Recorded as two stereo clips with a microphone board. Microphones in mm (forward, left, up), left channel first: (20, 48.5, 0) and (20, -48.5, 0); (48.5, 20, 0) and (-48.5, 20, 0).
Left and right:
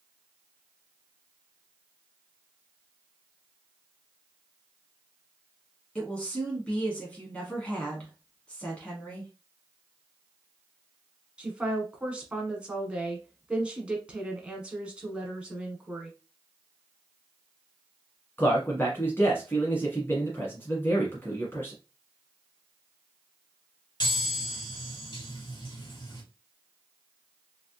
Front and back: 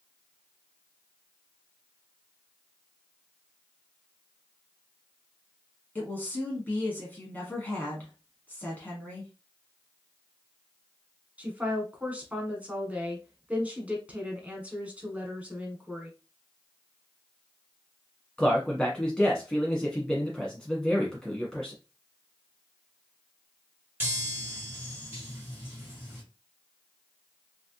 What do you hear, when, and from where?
6.0 s a woman speaking: 35° left, 1.3 m
11.4 s a woman speaking: 140° right, 1.0 m
18.4 s a man speaking: 70° left, 1.1 m
24.0 s a chime: 110° left, 2 m